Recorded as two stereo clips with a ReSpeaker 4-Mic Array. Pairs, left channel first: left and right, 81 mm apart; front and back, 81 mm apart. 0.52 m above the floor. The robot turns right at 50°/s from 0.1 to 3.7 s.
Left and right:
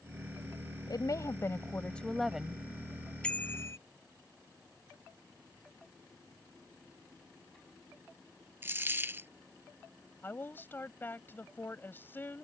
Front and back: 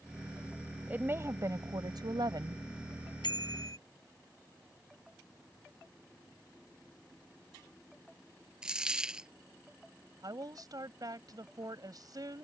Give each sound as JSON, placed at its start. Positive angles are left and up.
{"t": 0.9, "sound": "a woman speaking", "azimuth_deg": 110}
{"t": 3.2, "sound": "a bicycle bell", "azimuth_deg": 15}
{"t": 8.6, "sound": "a dropped coin", "azimuth_deg": -110}
{"t": 10.2, "sound": "a woman speaking", "azimuth_deg": 150}